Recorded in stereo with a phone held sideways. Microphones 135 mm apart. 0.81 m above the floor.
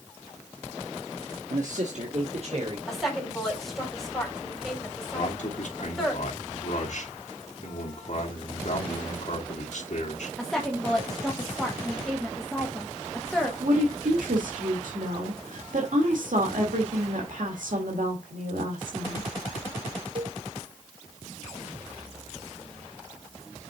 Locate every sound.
1.5 s a man speaking: 70° right (ahead or behind), 1.0 m; by 2.8 s 45° right (ahead or behind), 1.6 m
2.9 s a woman speaking: centre (ahead or behind), 3.5 m
5.1 s a man speaking: 60° left (ahead or behind), 1.5 m
10.4 s a woman speaking: 5° left (ahead or behind), 1.3 m
13.6 s a woman speaking: 80° right, 1.9 m
20.1 s a cowbell: 40° right (ahead or behind), 1.0 m